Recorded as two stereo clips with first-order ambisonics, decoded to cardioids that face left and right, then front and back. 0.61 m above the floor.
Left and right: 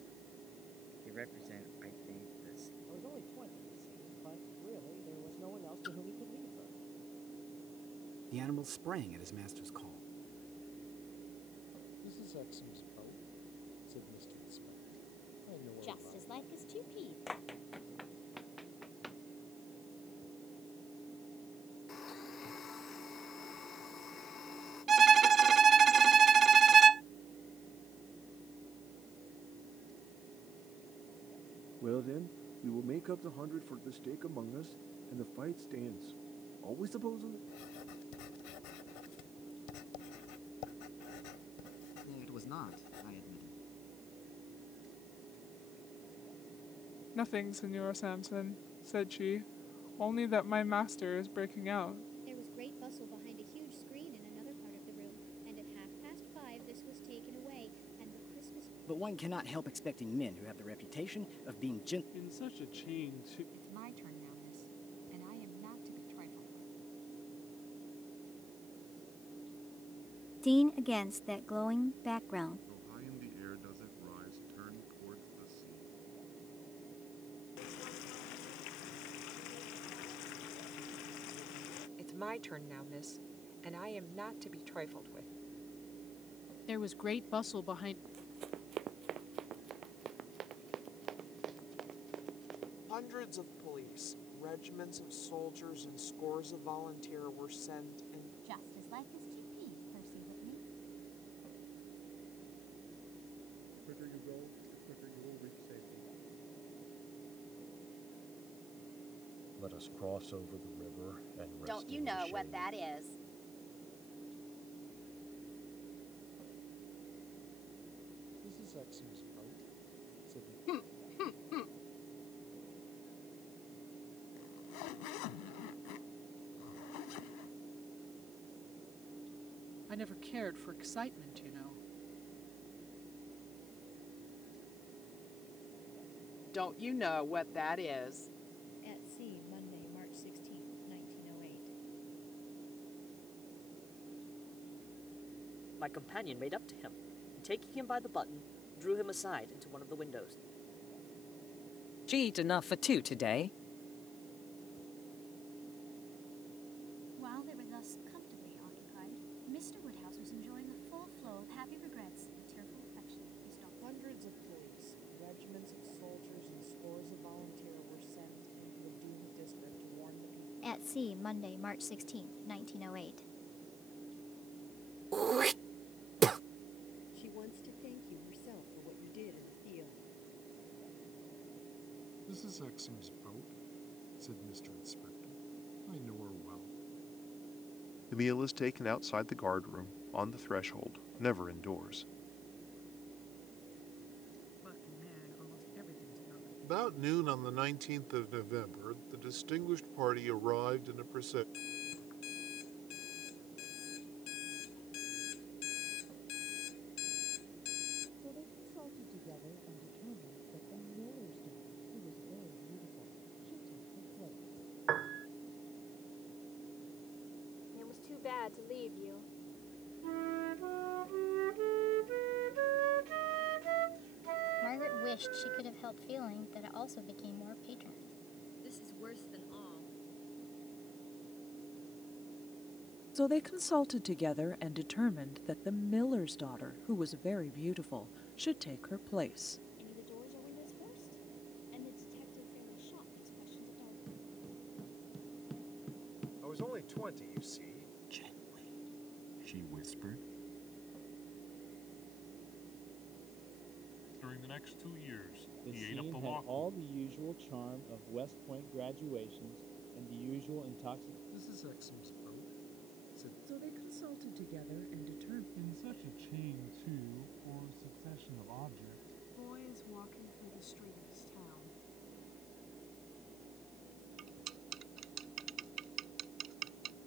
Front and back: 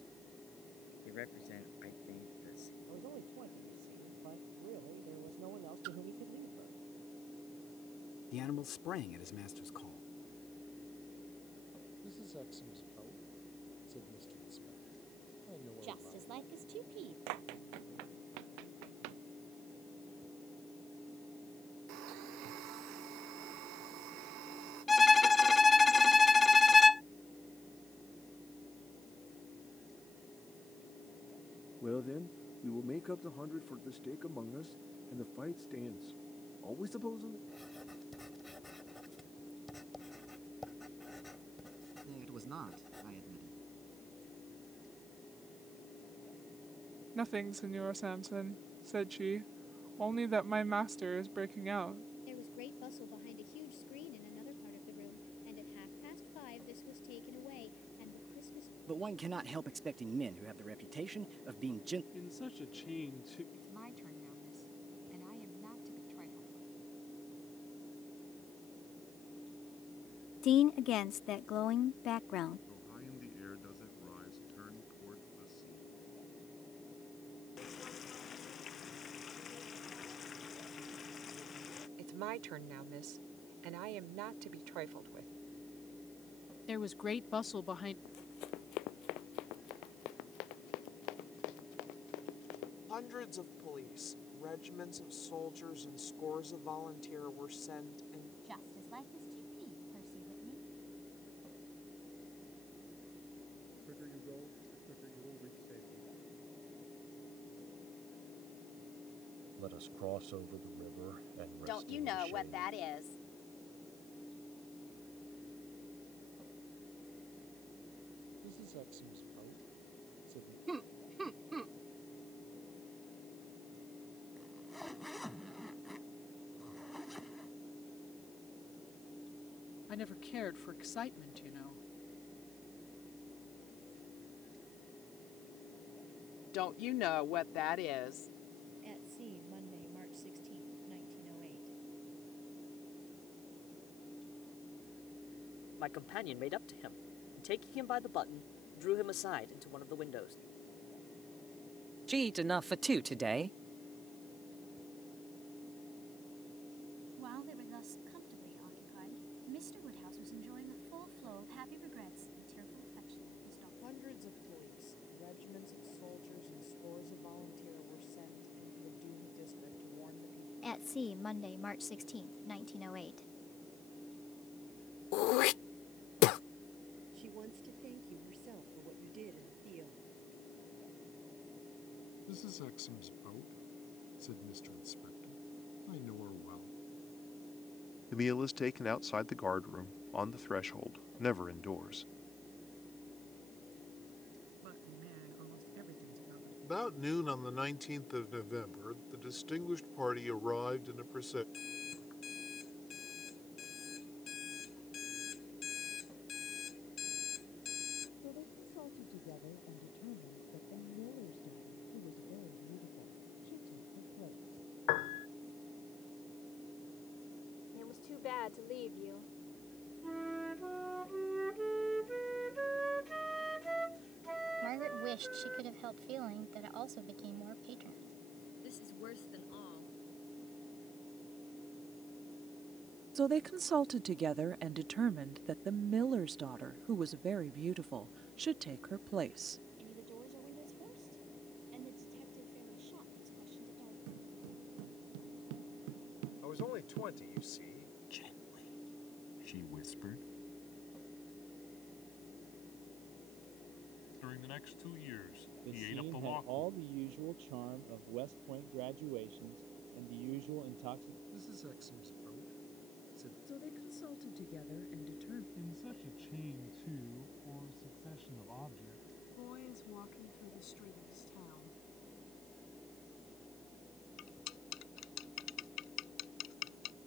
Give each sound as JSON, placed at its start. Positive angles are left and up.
{"t": 1.1, "sound": "a man speaking", "azimuth_deg": -20}
{"t": 2.9, "sound": "a man speaking", "azimuth_deg": -165}
{"t": 5.8, "sound": "a splash", "azimuth_deg": 155}
{"t": 8.3, "sound": "a man speaking", "azimuth_deg": -40}
{"t": 12.0, "sound": "a man speaking", "azimuth_deg": 90}
{"t": 15.8, "sound": "a woman speaking", "azimuth_deg": 140}
{"t": 17.3, "sound": "running footsteps", "azimuth_deg": 170}
{"t": 21.9, "sound": "a blender", "azimuth_deg": 150}
{"t": 24.9, "sound": "a violin", "azimuth_deg": -65}
{"t": 31.8, "sound": "a man speaking", "azimuth_deg": -75}
{"t": 37.5, "sound": "writing", "azimuth_deg": 85}
{"t": 42.0, "sound": "a man speaking", "azimuth_deg": 115}
{"t": 47.1, "sound": "a woman speaking", "azimuth_deg": 120}
{"t": 52.3, "sound": "a woman speaking", "azimuth_deg": -30}
{"t": 58.9, "sound": "a man speaking", "azimuth_deg": 145}
{"t": 62.1, "sound": "a man speaking", "azimuth_deg": 75}
{"t": 63.5, "sound": "a woman speaking", "azimuth_deg": -95}
{"t": 70.4, "sound": "a woman speaking", "azimuth_deg": 10}
{"t": 72.7, "sound": "a man speaking", "azimuth_deg": -70}
{"t": 77.6, "sound": "frying", "azimuth_deg": 65}
{"t": 82.0, "sound": "a woman speaking", "azimuth_deg": -170}
{"t": 86.7, "sound": "a woman speaking", "azimuth_deg": 50}
{"t": 88.0, "sound": "running footsteps", "azimuth_deg": -35}
{"t": 92.9, "sound": "a woman speaking", "azimuth_deg": 60}
{"t": 98.4, "sound": "a woman speaking", "azimuth_deg": -100}
{"t": 103.8, "sound": "a man speaking", "azimuth_deg": -100}
{"t": 109.6, "sound": "a man speaking", "azimuth_deg": -165}
{"t": 111.7, "sound": "a woman speaking", "azimuth_deg": -5}
{"t": 118.4, "sound": "a man speaking", "azimuth_deg": -165}
{"t": 120.7, "sound": "laughter", "azimuth_deg": 105}
{"t": 124.4, "sound": "a zipper", "azimuth_deg": 90}
{"t": 129.9, "sound": "a woman speaking", "azimuth_deg": -30}
{"t": 136.5, "sound": "a woman speaking", "azimuth_deg": 20}
{"t": 138.8, "sound": "a woman speaking", "azimuth_deg": 115}
{"t": 145.8, "sound": "a man speaking", "azimuth_deg": 15}
{"t": 152.1, "sound": "a man speaking", "azimuth_deg": 115}
{"t": 157.2, "sound": "a woman speaking", "azimuth_deg": -135}
{"t": 163.8, "sound": "a woman speaking", "azimuth_deg": -50}
{"t": 170.6, "sound": "a woman speaking", "azimuth_deg": 55}
{"t": 175.1, "sound": "throat clearing", "azimuth_deg": -20}
{"t": 177.1, "sound": "a woman speaking", "azimuth_deg": 125}
{"t": 182.3, "sound": "a man speaking", "azimuth_deg": -10}
{"t": 188.1, "sound": "a man speaking", "azimuth_deg": 50}
{"t": 194.6, "sound": "a man speaking", "azimuth_deg": 170}
{"t": 196.6, "sound": "a man speaking", "azimuth_deg": -80}
{"t": 201.5, "sound": "an alarm clock", "azimuth_deg": 60}
{"t": 208.2, "sound": "a woman speaking", "azimuth_deg": -5}
{"t": 214.9, "sound": "a piano", "azimuth_deg": -30}
{"t": 217.7, "sound": "a woman speaking", "azimuth_deg": 35}
{"t": 220.0, "sound": "a flute", "azimuth_deg": -100}
{"t": 224.6, "sound": "a woman speaking", "azimuth_deg": 140}
{"t": 228.6, "sound": "a woman speaking", "azimuth_deg": 20}
{"t": 233.2, "sound": "a woman speaking", "azimuth_deg": 160}
{"t": 239.8, "sound": "a woman speaking", "azimuth_deg": 125}
{"t": 244.1, "sound": "footsteps", "azimuth_deg": -170}
{"t": 246.4, "sound": "a man speaking", "azimuth_deg": 0}
{"t": 248.1, "sound": "a man speaking", "azimuth_deg": -35}
{"t": 254.2, "sound": "a man speaking", "azimuth_deg": 25}
{"t": 255.7, "sound": "a man speaking", "azimuth_deg": -155}
{"t": 261.3, "sound": "a man speaking", "azimuth_deg": 110}
{"t": 263.5, "sound": "a woman speaking", "azimuth_deg": -65}
{"t": 265.6, "sound": "a man speaking", "azimuth_deg": -90}
{"t": 269.4, "sound": "a woman speaking", "azimuth_deg": 40}
{"t": 274.2, "sound": "cutlery clinking", "azimuth_deg": -40}